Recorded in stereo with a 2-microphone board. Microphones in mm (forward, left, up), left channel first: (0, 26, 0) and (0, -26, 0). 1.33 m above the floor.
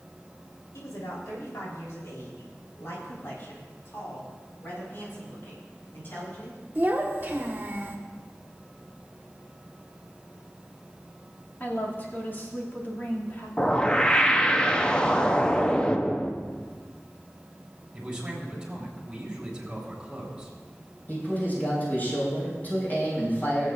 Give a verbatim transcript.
He was about thirty-five years of age, light complexion, tall, rather handsome looking, intelligent. Your turn. I love to go to sleep with the rain pattern. If we swam the Potomac, we usually took off our clothes. He put his gun to his shoulder, took aim, and fired.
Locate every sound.
0.7 s a woman speaking: 75° left (ahead or behind), 3.5 m; by 6.6 s 40° left (ahead or behind), 5.5 m
6.8 s a child speaking: 40° right (ahead or behind), 1.6 m
11.6 s a woman speaking: 35° left (ahead or behind), 2.5 m
13.6 s a whoosh: 20° left (ahead or behind), 0.6 m
17.9 s a man speaking: 15° right (ahead or behind), 3.5 m
21.1 s a man speaking: 40° left (ahead or behind), 4.5 m